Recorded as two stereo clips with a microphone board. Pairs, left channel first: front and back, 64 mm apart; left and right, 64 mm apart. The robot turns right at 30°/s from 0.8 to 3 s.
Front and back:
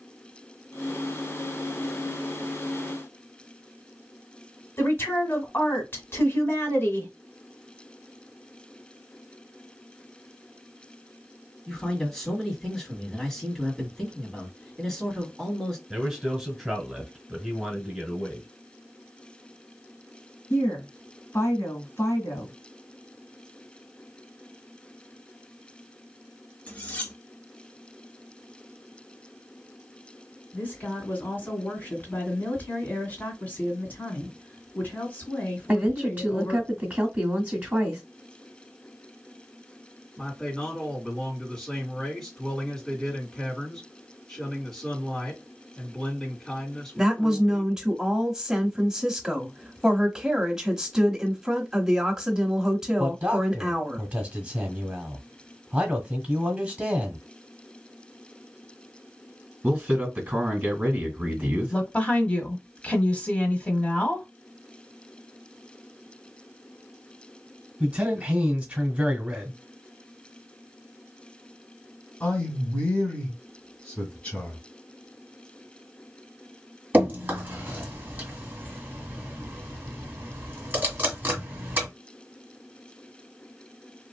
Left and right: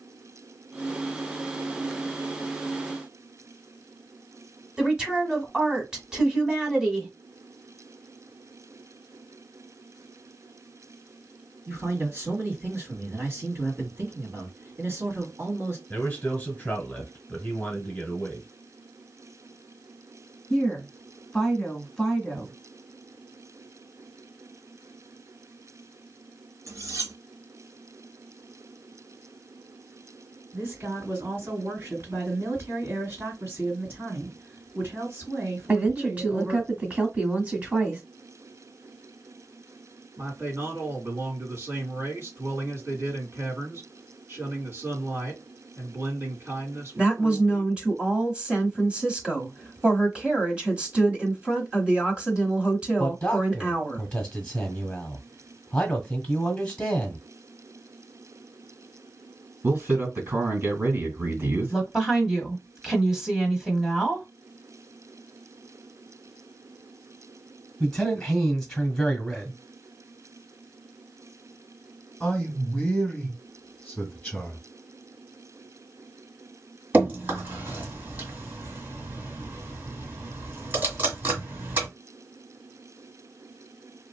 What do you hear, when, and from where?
4.8 s a woman speaking: 20° right, 1.4 m
11.7 s a man speaking: 85° right, 1.6 m
15.9 s a man speaking: 115° left, 1.7 m
20.5 s a woman speaking: 10° left, 1.5 m
26.7 s cutlery clinking: 65° right, 1.4 m
30.5 s a woman speaking: 55° right, 2.5 m
35.7 s a woman speaking: 135° right, 1.8 m
40.2 s a man speaking: 80° right, 2 m
47.0 s a woman speaking: 115° right, 1.0 m
53.0 s a man speaking: 150° left, 1.4 m
59.6 s a man speaking: 125° right, 2.5 m
61.7 s a woman speaking: 25° right, 1.1 m
67.8 s a man speaking: 165° left, 1.4 m
72.2 s a man speaking: 25° left, 1.5 m
76.9 s dripping: 130° right, 1.7 m